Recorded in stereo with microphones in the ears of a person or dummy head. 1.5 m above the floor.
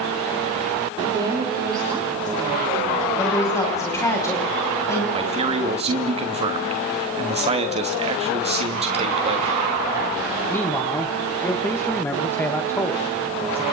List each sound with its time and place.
1.0 s a woman speaking: 25° right (ahead or behind), 5 m
3.2 s a woman speaking: 15° left (ahead or behind), 9 m
5.1 s a man speaking: 35° right (ahead or behind), 2.5 m
10.5 s a man speaking: 10° left (ahead or behind), 1.8 m